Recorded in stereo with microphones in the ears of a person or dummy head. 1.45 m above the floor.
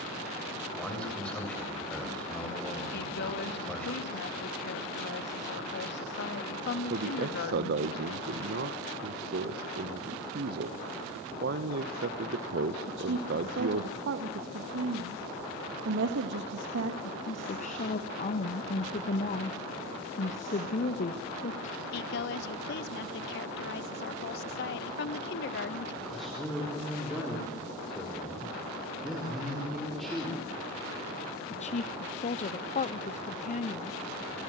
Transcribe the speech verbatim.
One is consumption. Pedig extraditing did not preserve any refusal, finally accepted the post of Dajiao. The message is to stack a piece of sharp iron into the mouth and severely prick. Speak Go As You Please method characterizes our whole society from the kindergarten. The chief pulled it apart with his companions.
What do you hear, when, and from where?
0.7 s a man speaking: 10° left (ahead or behind), 7.5 m
2.9 s a woman speaking: 65° left (ahead or behind), 3 m
6.9 s a man speaking: 60° right (ahead or behind), 1.5 m
12.9 s a woman speaking: 70° right (ahead or behind), 2 m
17.0 s a woman speaking: 45° left (ahead or behind), 1.6 m
21.9 s a woman speaking: 60° left (ahead or behind), 1.3 m
26.1 s a man speaking: centre (ahead or behind), 4.5 m
31.5 s a woman speaking: 35° left (ahead or behind), 0.7 m